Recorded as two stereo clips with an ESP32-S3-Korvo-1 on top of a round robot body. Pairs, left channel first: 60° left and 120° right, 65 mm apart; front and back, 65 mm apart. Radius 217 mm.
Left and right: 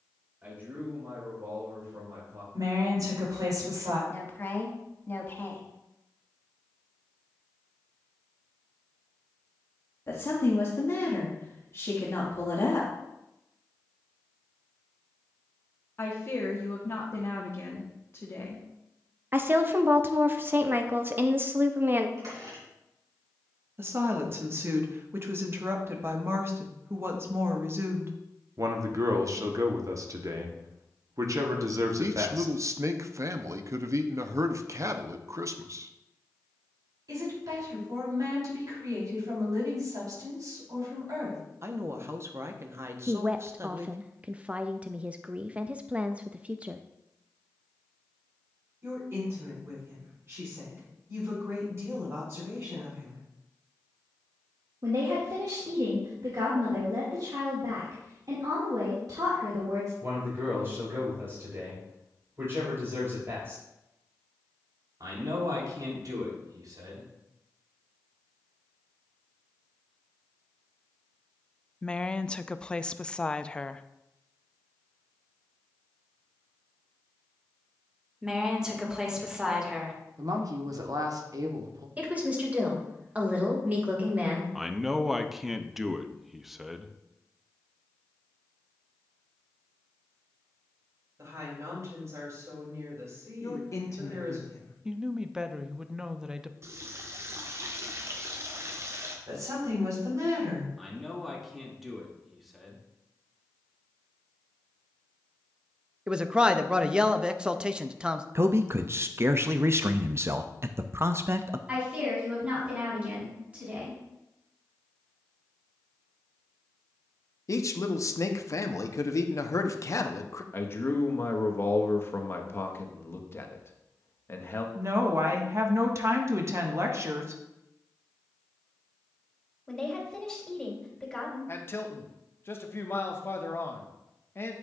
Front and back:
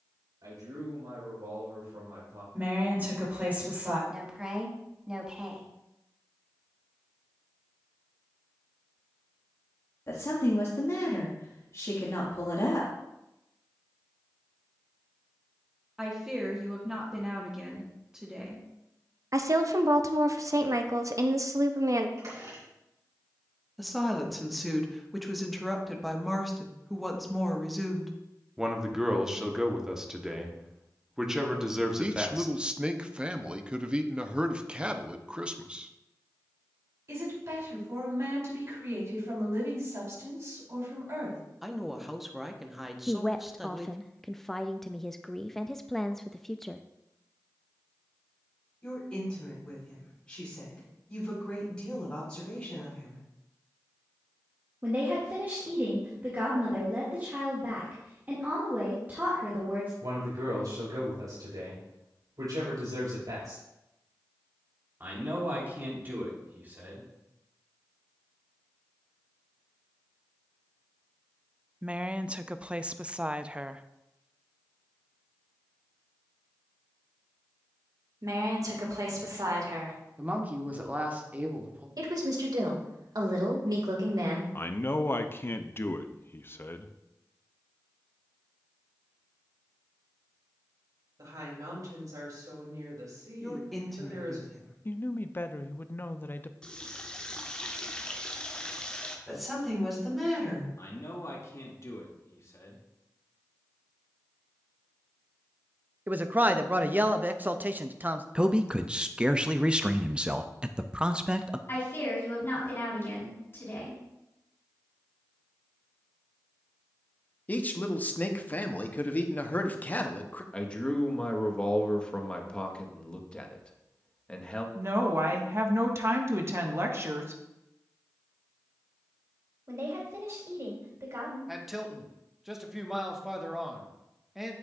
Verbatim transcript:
Marion took a place beside. No pray, no pay. But something was the matter. She could not pull it up. I fear you have not been out again today. I sailed from Baltimore for Saint Michael's in the sloop Man. A silence ensued, which was interrupted by Marston, who once more resumed. One of the girls shall go with us today, whichever deserves it best. Each little snake family could have eaten a herd of cattle at Christmas. Is it better for a man to be created from a living substance or from earth? I know a house where I can hide He souls wept that often, live... confiding to me his grief and his plans for the future. You're intimate with him, she said. You've a great deal of observation of him. When they had finished eating, the godmother led the child back, and on the way taught her the words, One of the girls shall go with us today, whichever deserves it best. I know I can't do it, he said. Marion took a place beside her. Marion took a place beside her. The monkey was at last able to pull. It was Mister Dill, a little, meek-looking man. I know I can't do it, he said. The high mountains are so near the sea. You're intimate with him. You knew me better, you would know that I do. But something was the matter. I know I can't do it, he said. It was a cry that brought a yell of exultation to Tom's. Toby could scarcely restrain himself at the prospect of. I fear you have not been out again today. Each little snake family could have eaten a herd of cattle at Christmas. I drew my revolver from my pocket and looked at it, and held. No, I have no time to attend lectures. When they had finished eating, the godmother. At Tilton, just a few miles farther on. And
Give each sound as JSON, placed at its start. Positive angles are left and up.
{"t": 0.4, "sound": "a man speaking", "azimuth_deg": 180, "distance_m": 4.5}
{"t": 2.5, "sound": "a woman speaking", "azimuth_deg": -115, "distance_m": 4.0}
{"t": 4.1, "sound": "a woman speaking", "azimuth_deg": 105, "distance_m": 1.9}
{"t": 10.1, "sound": "a woman speaking", "azimuth_deg": 30, "distance_m": 2.0}
{"t": 16.0, "sound": "a woman speaking", "azimuth_deg": 105, "distance_m": 1.5}
{"t": 19.3, "sound": "a woman speaking", "azimuth_deg": -170, "distance_m": 1.1}
{"t": 22.2, "sound": "a squeak", "azimuth_deg": -150, "distance_m": 3.5}
{"t": 23.8, "sound": "a woman speaking", "azimuth_deg": -90, "distance_m": 1.6}
{"t": 28.6, "sound": "a man speaking", "azimuth_deg": -100, "distance_m": 1.4}
{"t": 32.0, "sound": "a man speaking", "azimuth_deg": -110, "distance_m": 1.0}
{"t": 37.1, "sound": "a woman speaking", "azimuth_deg": -135, "distance_m": 4.5}
{"t": 41.6, "sound": "a woman speaking", "azimuth_deg": -95, "distance_m": 1.2}
{"t": 43.1, "sound": "a woman speaking", "azimuth_deg": -80, "distance_m": 0.7}
{"t": 48.8, "sound": "a woman speaking", "azimuth_deg": -75, "distance_m": 4.5}
{"t": 54.8, "sound": "a woman speaking", "azimuth_deg": -120, "distance_m": 2.5}
{"t": 60.0, "sound": "a man speaking", "azimuth_deg": -165, "distance_m": 4.5}
{"t": 65.0, "sound": "a man speaking", "azimuth_deg": -120, "distance_m": 4.0}
{"t": 71.8, "sound": "a woman speaking", "azimuth_deg": 125, "distance_m": 0.6}
{"t": 78.2, "sound": "a woman speaking", "azimuth_deg": 165, "distance_m": 2.0}
{"t": 80.2, "sound": "a woman speaking", "azimuth_deg": -115, "distance_m": 1.5}
{"t": 82.0, "sound": "a woman speaking", "azimuth_deg": 175, "distance_m": 2.5}
{"t": 84.5, "sound": "a man speaking", "azimuth_deg": -35, "distance_m": 0.9}
{"t": 91.2, "sound": "a woman speaking", "azimuth_deg": -155, "distance_m": 3.5}
{"t": 93.4, "sound": "a woman speaking", "azimuth_deg": 90, "distance_m": 1.3}
{"t": 94.8, "sound": "a woman speaking", "azimuth_deg": -45, "distance_m": 0.8}
{"t": 96.6, "sound": "a running tap", "azimuth_deg": -75, "distance_m": 1.1}
{"t": 99.3, "sound": "a woman speaking", "azimuth_deg": -90, "distance_m": 5.0}
{"t": 100.8, "sound": "a man speaking", "azimuth_deg": -30, "distance_m": 2.5}
{"t": 106.1, "sound": "a man speaking", "azimuth_deg": 180, "distance_m": 0.8}
{"t": 108.3, "sound": "a man speaking", "azimuth_deg": -110, "distance_m": 0.7}
{"t": 111.7, "sound": "a woman speaking", "azimuth_deg": -50, "distance_m": 5.0}
{"t": 117.5, "sound": "a man speaking", "azimuth_deg": 60, "distance_m": 1.1}
{"t": 120.5, "sound": "a man speaking", "azimuth_deg": 65, "distance_m": 1.5}
{"t": 124.8, "sound": "a woman speaking", "azimuth_deg": -145, "distance_m": 1.7}
{"t": 129.7, "sound": "a woman speaking", "azimuth_deg": 145, "distance_m": 3.0}
{"t": 131.5, "sound": "a man speaking", "azimuth_deg": 95, "distance_m": 1.5}